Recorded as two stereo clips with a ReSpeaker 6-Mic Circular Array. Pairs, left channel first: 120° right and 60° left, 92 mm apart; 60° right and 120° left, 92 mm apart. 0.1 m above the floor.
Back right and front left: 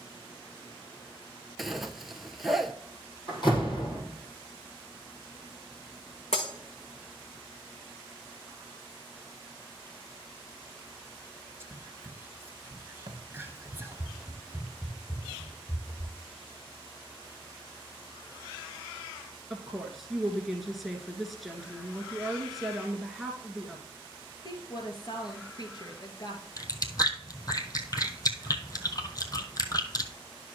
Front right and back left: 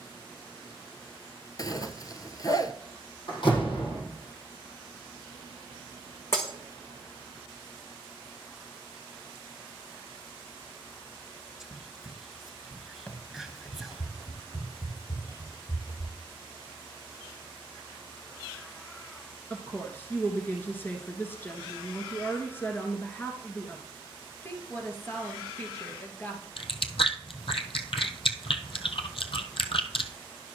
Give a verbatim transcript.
Of course, you will begin to say for this gentleman what you already said on behalf of the other. Think what a solemn creature it got.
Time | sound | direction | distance
1.6 | a zipper | 30° right | 0.6 m
3.3 | a door slam | 85° right | 3.5 m
6.3 | breaking glass | 125° right | 1.8 m
11.6 | whispering | 40° left | 1.2 m
13.1 | running footsteps | 20° left | 1.3 m
19.5 | a woman speaking | 30° right | 1.3 m
24.4 | a woman speaking | 115° right | 1.8 m
26.6 | chewing | 70° right | 0.8 m